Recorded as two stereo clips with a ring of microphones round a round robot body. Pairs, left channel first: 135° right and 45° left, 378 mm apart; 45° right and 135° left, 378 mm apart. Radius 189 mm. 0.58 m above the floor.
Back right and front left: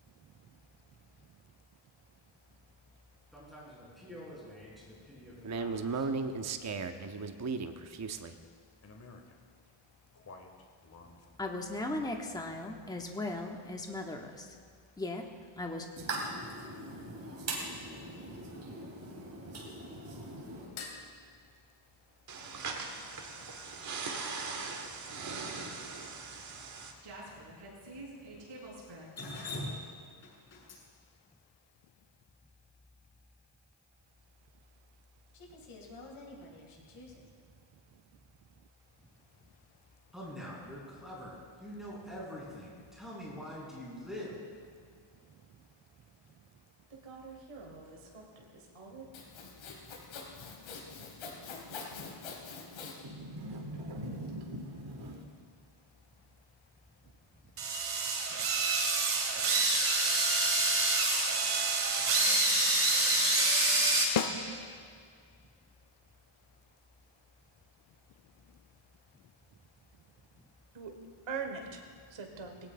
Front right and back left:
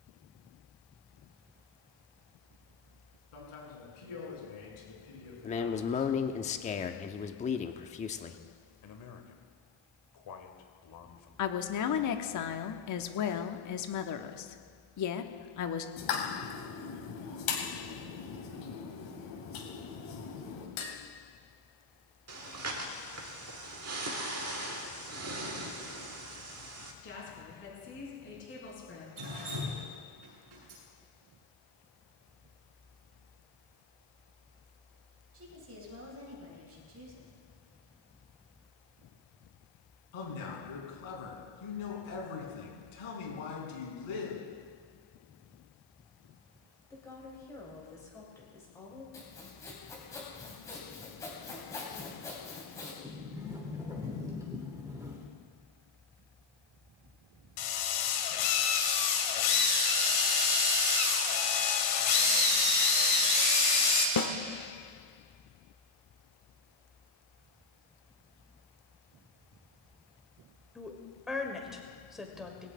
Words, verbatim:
The man was moaning and scared, and he was bleeding profusely. An American, quiet, alone from... I was now in exile as well as motherless. Yet I was... Come now, you're clever. You know everything. Tell me, why do you live? The god or hero of the sculptor is all over. Earn it, said Dottie.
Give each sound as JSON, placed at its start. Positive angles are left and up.
{"t": 3.3, "sound": "a man speaking", "azimuth_deg": -45, "distance_m": 6.5}
{"t": 5.4, "sound": "a man speaking", "azimuth_deg": 20, "distance_m": 0.9}
{"t": 8.8, "sound": "a man speaking", "azimuth_deg": -85, "distance_m": 2.0}
{"t": 11.4, "sound": "a woman speaking", "azimuth_deg": -60, "distance_m": 1.2}
{"t": 16.0, "sound": "a pop", "azimuth_deg": -5, "distance_m": 2.5}
{"t": 20.8, "sound": "dishes clattering", "azimuth_deg": -95, "distance_m": 2.5}
{"t": 22.3, "sound": "breathing", "azimuth_deg": 85, "distance_m": 1.5}
{"t": 27.0, "sound": "a woman speaking", "azimuth_deg": 15, "distance_m": 6.5}
{"t": 29.2, "sound": "dripping", "azimuth_deg": 165, "distance_m": 7.5}
{"t": 35.3, "sound": "a woman speaking", "azimuth_deg": -170, "distance_m": 4.0}
{"t": 40.1, "sound": "a man speaking", "azimuth_deg": -45, "distance_m": 5.5}
{"t": 46.9, "sound": "a woman speaking", "azimuth_deg": 35, "distance_m": 2.5}
{"t": 49.1, "sound": "sawing", "azimuth_deg": -125, "distance_m": 3.5}
{"t": 53.0, "sound": "a sliding door", "azimuth_deg": 55, "distance_m": 2.0}
{"t": 57.6, "sound": "a drill", "azimuth_deg": -15, "distance_m": 1.9}
{"t": 64.2, "sound": "a snare drum", "azimuth_deg": -95, "distance_m": 0.6}
{"t": 70.8, "sound": "a woman speaking", "azimuth_deg": 45, "distance_m": 2.0}